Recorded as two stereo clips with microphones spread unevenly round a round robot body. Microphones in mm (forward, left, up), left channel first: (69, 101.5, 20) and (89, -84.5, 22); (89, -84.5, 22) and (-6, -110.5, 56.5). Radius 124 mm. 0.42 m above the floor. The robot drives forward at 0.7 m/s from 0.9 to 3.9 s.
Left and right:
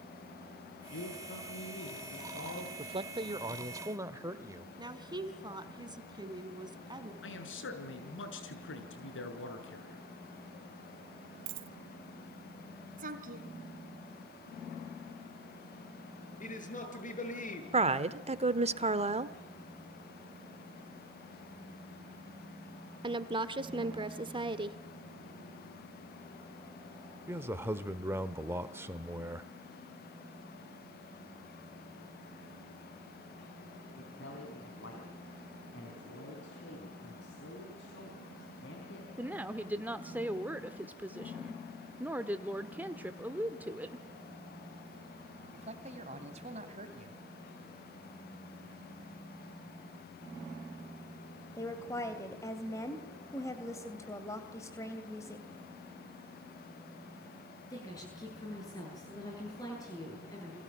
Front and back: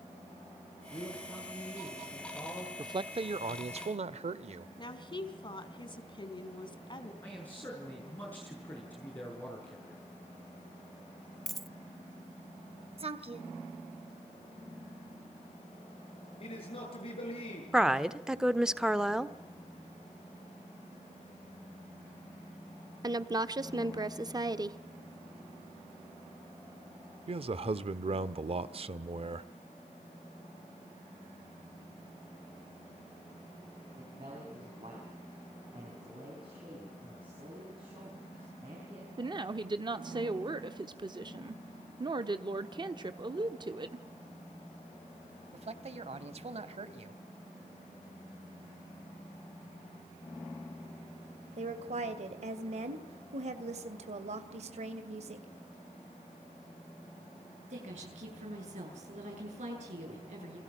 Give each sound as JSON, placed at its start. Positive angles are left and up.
{"t": 0.9, "sound": "a man speaking", "azimuth_deg": 85, "distance_m": 9.5}
{"t": 2.8, "sound": "a man speaking", "azimuth_deg": -110, "distance_m": 0.8}
{"t": 4.8, "sound": "a woman speaking", "azimuth_deg": -15, "distance_m": 4.0}
{"t": 7.2, "sound": "a man speaking", "azimuth_deg": 90, "distance_m": 6.0}
{"t": 11.5, "sound": "a dropped coin", "azimuth_deg": -75, "distance_m": 1.5}
{"t": 13.0, "sound": "a woman speaking", "azimuth_deg": -135, "distance_m": 2.5}
{"t": 16.4, "sound": "a man speaking", "azimuth_deg": 50, "distance_m": 8.0}
{"t": 17.7, "sound": "a woman speaking", "azimuth_deg": -55, "distance_m": 1.6}
{"t": 23.0, "sound": "a woman speaking", "azimuth_deg": -120, "distance_m": 1.5}
{"t": 27.3, "sound": "a man speaking", "azimuth_deg": -160, "distance_m": 1.1}
{"t": 34.0, "sound": "a man speaking", "azimuth_deg": 135, "distance_m": 4.5}
{"t": 39.2, "sound": "a woman speaking", "azimuth_deg": -155, "distance_m": 1.1}
{"t": 45.5, "sound": "a man speaking", "azimuth_deg": -145, "distance_m": 2.5}
{"t": 51.6, "sound": "a woman speaking", "azimuth_deg": 170, "distance_m": 2.5}
{"t": 57.7, "sound": "a woman speaking", "azimuth_deg": 170, "distance_m": 8.0}